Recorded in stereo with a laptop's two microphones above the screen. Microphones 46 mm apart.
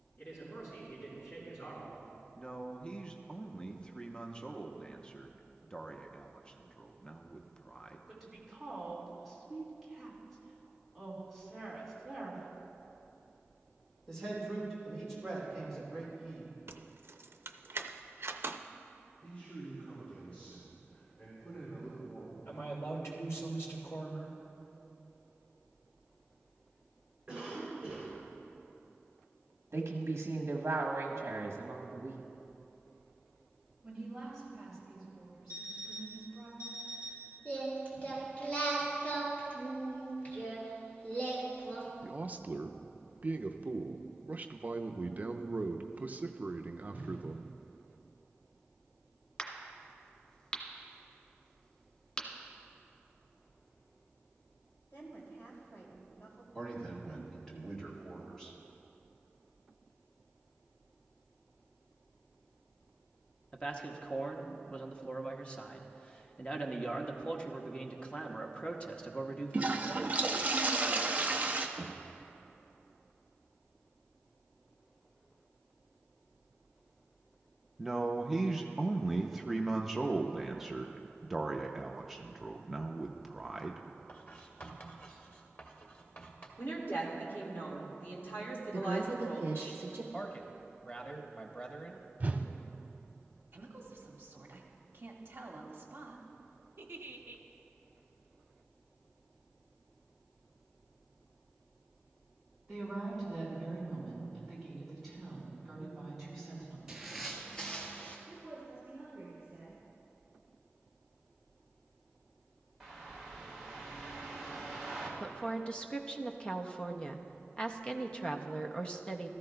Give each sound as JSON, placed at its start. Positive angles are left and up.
{"t": 0.2, "sound": "a man speaking", "side_deg": 80, "distance_m": 4.0}
{"t": 2.4, "sound": "a man speaking", "side_deg": 20, "distance_m": 0.7}
{"t": 8.1, "sound": "a woman speaking", "side_deg": 5, "distance_m": 1.9}
{"t": 14.1, "sound": "a man speaking", "side_deg": 10, "distance_m": 3.5}
{"t": 16.7, "sound": "keys jangling", "side_deg": -60, "distance_m": 0.5}
{"t": 19.2, "sound": "a man speaking", "side_deg": 45, "distance_m": 1.8}
{"t": 22.4, "sound": "a man speaking", "side_deg": 80, "distance_m": 3.0}
{"t": 27.3, "sound": "a cough", "side_deg": -20, "distance_m": 3.5}
{"t": 29.7, "sound": "a woman speaking", "side_deg": -65, "distance_m": 1.1}
{"t": 33.8, "sound": "a woman speaking", "side_deg": -5, "distance_m": 4.0}
{"t": 35.5, "sound": "an alarm clock", "side_deg": 80, "distance_m": 3.5}
{"t": 37.5, "sound": "singing", "side_deg": 35, "distance_m": 2.0}
{"t": 42.0, "sound": "a man speaking", "side_deg": -35, "distance_m": 0.6}
{"t": 46.9, "sound": "a whoosh", "side_deg": -40, "distance_m": 3.5}
{"t": 49.4, "sound": "a crack", "side_deg": 25, "distance_m": 1.9}
{"t": 54.9, "sound": "a woman speaking", "side_deg": 60, "distance_m": 2.5}
{"t": 56.5, "sound": "a man speaking", "side_deg": 15, "distance_m": 2.0}
{"t": 63.5, "sound": "a man speaking", "side_deg": 25, "distance_m": 0.8}
{"t": 69.5, "sound": "a toilet flushing", "side_deg": -35, "distance_m": 0.5}
{"t": 71.8, "sound": "knocking", "side_deg": -35, "distance_m": 0.9}
{"t": 77.8, "sound": "a man speaking", "side_deg": 0, "distance_m": 0.5}
{"t": 84.1, "sound": "writing", "side_deg": 40, "distance_m": 1.6}
{"t": 86.6, "sound": "a woman speaking", "side_deg": 55, "distance_m": 1.8}
{"t": 88.7, "sound": "a woman speaking", "side_deg": -60, "distance_m": 0.7}
{"t": 90.1, "sound": "a man speaking", "side_deg": 30, "distance_m": 1.6}
{"t": 92.2, "sound": "a whoosh", "side_deg": -40, "distance_m": 0.8}
{"t": 93.5, "sound": "a woman speaking", "side_deg": -55, "distance_m": 1.2}
{"t": 96.8, "sound": "a giggle", "side_deg": -60, "distance_m": 0.5}
{"t": 102.7, "sound": "a woman speaking", "side_deg": 5, "distance_m": 4.0}
{"t": 106.9, "sound": "footsteps", "side_deg": -15, "distance_m": 1.1}
{"t": 108.3, "sound": "a woman speaking", "side_deg": -55, "distance_m": 3.5}
{"t": 112.8, "sound": "a bird", "side_deg": 0, "distance_m": 1.8}
{"t": 115.2, "sound": "a woman speaking", "side_deg": 25, "distance_m": 0.5}